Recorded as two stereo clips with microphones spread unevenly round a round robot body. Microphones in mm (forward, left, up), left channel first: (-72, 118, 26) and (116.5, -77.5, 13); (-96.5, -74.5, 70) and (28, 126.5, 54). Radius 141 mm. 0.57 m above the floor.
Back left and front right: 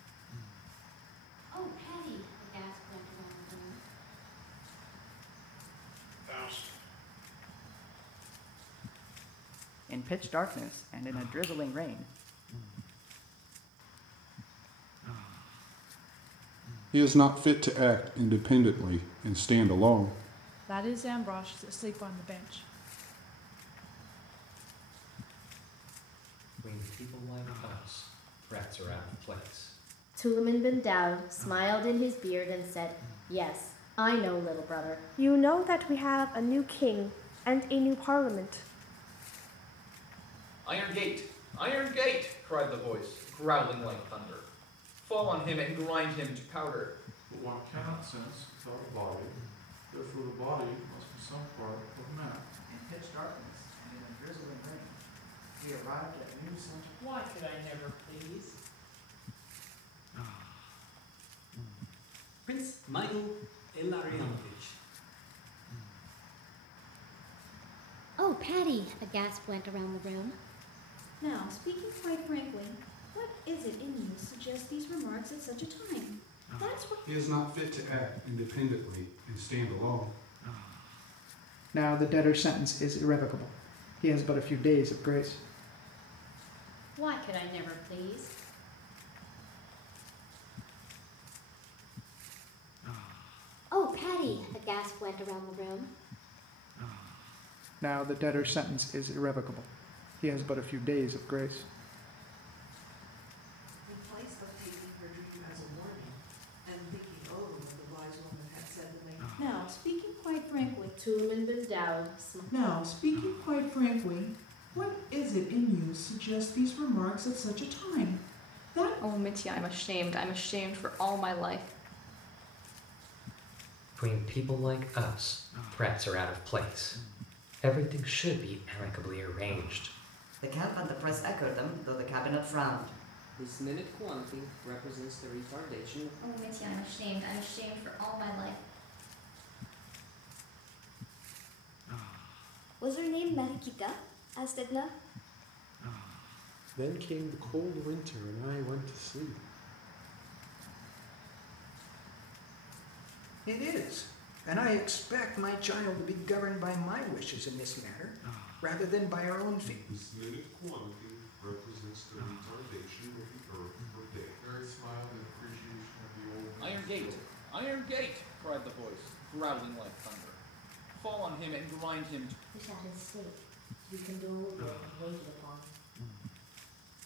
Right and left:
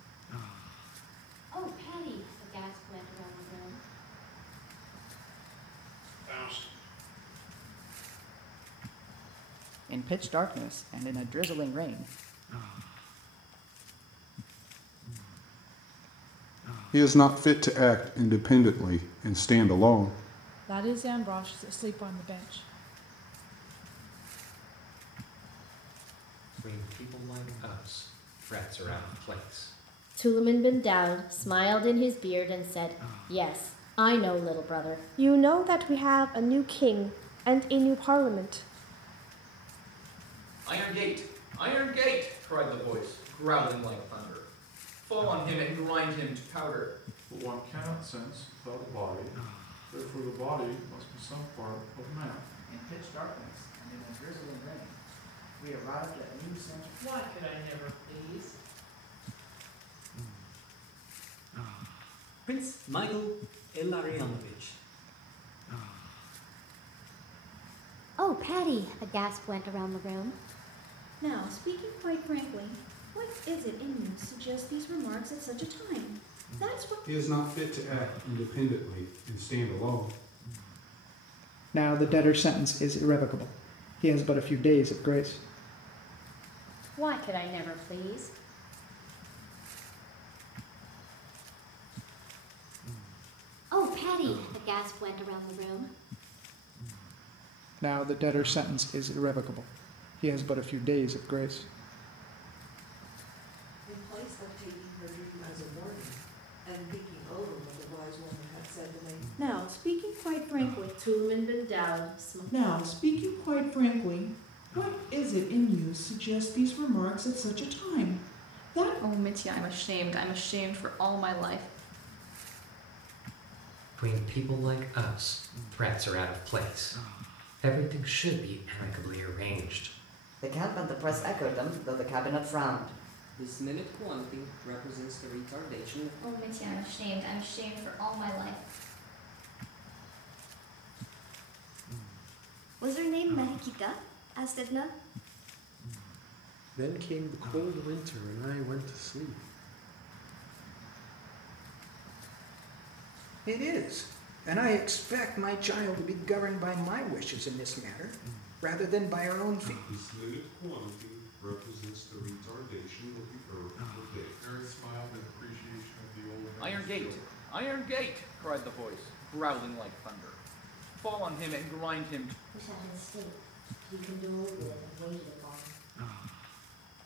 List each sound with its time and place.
1.5 s a woman speaking: 35° right, 7 m
6.2 s a man speaking: 5° right, 3.5 m
9.9 s a man speaking: 50° left, 0.6 m
11.4 s a finger snap: 130° left, 1.1 m
16.9 s a man speaking: 65° right, 0.6 m
20.7 s a woman speaking: 35° left, 0.8 m
26.6 s a man speaking: 160° right, 2.5 m
30.2 s a woman speaking: 155° right, 0.9 m
35.2 s a woman speaking: 55° left, 0.6 m
40.7 s a man speaking: 45° left, 3.5 m
47.3 s a man speaking: 30° right, 5 m
52.7 s a man speaking: 50° right, 4.5 m
57.0 s a woman speaking: 70° left, 3 m
62.5 s a man speaking: 175° right, 2 m
68.2 s a woman speaking: 10° right, 0.7 m
71.2 s a woman speaking: 90° left, 1.9 m
77.1 s a man speaking: 40° right, 6.5 m
81.7 s a man speaking: straight behind, 0.8 m
87.0 s a woman speaking: 160° left, 1.6 m
93.7 s a woman speaking: 55° left, 1.7 m
97.8 s a man speaking: 25° left, 0.8 m
103.9 s a woman speaking: 30° right, 6 m
109.4 s a woman speaking: 140° left, 1.8 m
111.0 s a woman speaking: 25° left, 2.5 m
112.5 s a woman speaking: 175° left, 2.5 m
119.0 s a woman speaking: 45° left, 1.4 m
124.0 s a man speaking: 45° left, 2 m
130.4 s a man speaking: 15° right, 2 m
133.4 s a man speaking: 20° left, 1.5 m
136.2 s a woman speaking: straight ahead, 4.5 m
142.8 s a woman speaking: 60° left, 1.5 m
146.8 s a man speaking: 15° left, 1.2 m
153.5 s a man speaking: 100° left, 1.7 m
159.8 s a man speaking: 75° right, 7 m
164.4 s a man speaking: 85° right, 4.5 m
166.6 s a man speaking: 40° right, 1.2 m
172.5 s a woman speaking: 10° left, 3.5 m